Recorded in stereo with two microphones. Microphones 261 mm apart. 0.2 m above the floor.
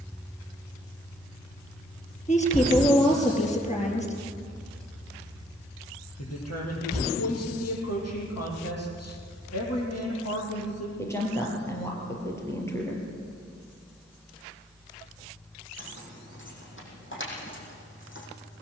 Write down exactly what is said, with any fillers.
These people will also be surprised. To determine who will win in the approaching contests, every man armed with They jumped up and walked quickly to the intruder.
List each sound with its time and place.
2.3 s a woman speaking: 25° left (ahead or behind), 4 m
6.2 s a man speaking: 70° left (ahead or behind), 6 m
11.0 s a woman speaking: 10° left (ahead or behind), 5.5 m
15.8 s keys jangling: 50° left (ahead or behind), 5 m